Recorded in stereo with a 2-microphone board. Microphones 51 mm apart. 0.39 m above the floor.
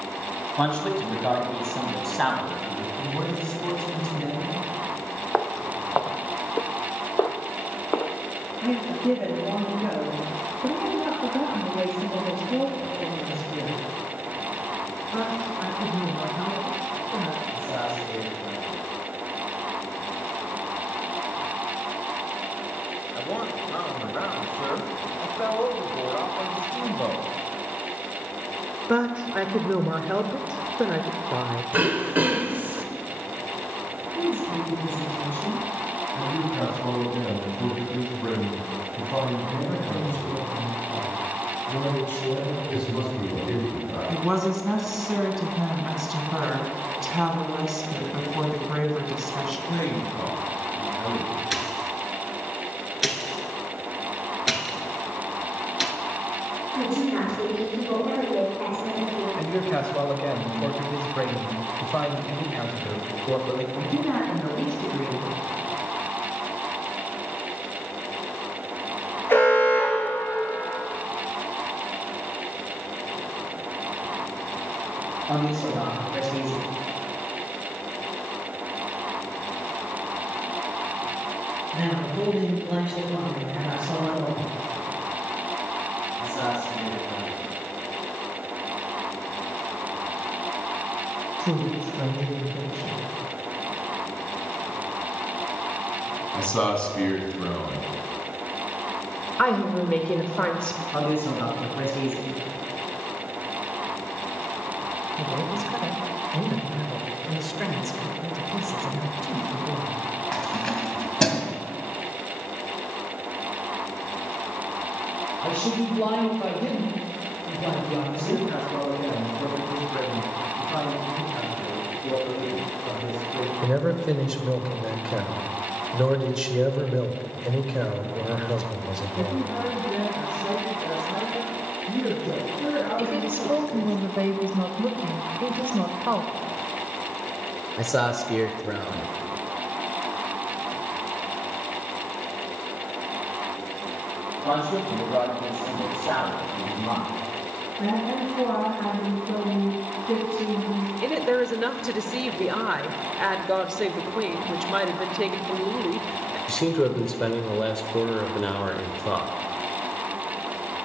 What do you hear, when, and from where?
0.6 s a man speaking: 25° left (ahead or behind), 2.5 m; by 2.9 s centre (ahead or behind), 3 m
3.0 s a man speaking: 20° left (ahead or behind), 3 m
5.3 s footsteps: 10° left (ahead or behind), 1.4 m; by 8.5 s 35° left (ahead or behind), 2.0 m
8.6 s a woman speaking: 5° right (ahead or behind), 6.5 m
15.1 s a woman speaking: 25° left (ahead or behind), 4 m
17.5 s a man speaking: 65° left (ahead or behind), 7.5 m
23.1 s a man speaking: 35° left (ahead or behind), 1.6 m
28.9 s a woman speaking: 25° right (ahead or behind), 0.8 m
31.7 s throat clearing: 40° right (ahead or behind), 1.1 m
34.1 s a woman speaking: 40° left (ahead or behind), 4.5 m
36.1 s a man speaking: 25° left (ahead or behind), 3.5 m
39.5 s a man speaking: 50° left (ahead or behind), 4 m
42.7 s a man speaking: 20° right (ahead or behind), 7 m
44.1 s a woman speaking: 10° right (ahead or behind), 3 m
49.7 s a man speaking: 75° left (ahead or behind), 5 m
51.5 s a pop: 5° right (ahead or behind), 1.5 m
56.7 s a woman speaking: 15° right (ahead or behind), 5.5 m
59.4 s a man speaking: 20° left (ahead or behind), 2 m
63.8 s a man speaking: 20° left (ahead or behind), 4 m
69.3 s an alarm: 50° left (ahead or behind), 5 m
75.3 s a man speaking: 10° right (ahead or behind), 3 m
81.7 s a man speaking: 20° right (ahead or behind), 5 m
86.2 s a man speaking: 60° left (ahead or behind), 5.5 m
91.4 s a woman speaking: 25° right (ahead or behind), 1.8 m
96.3 s a man speaking: 20° left (ahead or behind), 2.5 m
99.4 s a woman speaking: 25° left (ahead or behind), 1.2 m
100.9 s a man speaking: 50° left (ahead or behind), 3.5 m
105.2 s a man speaking: centre (ahead or behind), 1.8 m
110.3 s keys jangling: 15° left (ahead or behind), 1.6 m
115.4 s a woman speaking: 35° left (ahead or behind), 2 m
118.1 s a man speaking: 65° left (ahead or behind), 5 m
123.6 s a man speaking: 15° right (ahead or behind), 1.4 m
129.2 s a woman speaking: 30° right (ahead or behind), 5.5 m
133.0 s a woman speaking: 45° right (ahead or behind), 1.3 m
137.8 s a man speaking: 5° right (ahead or behind), 0.9 m
144.4 s a man speaking: 55° left (ahead or behind), 7 m
147.8 s a woman speaking: 60° left (ahead or behind), 7 m
151.0 s a woman speaking: 15° right (ahead or behind), 0.8 m
156.5 s a man speaking: 15° left (ahead or behind), 0.9 m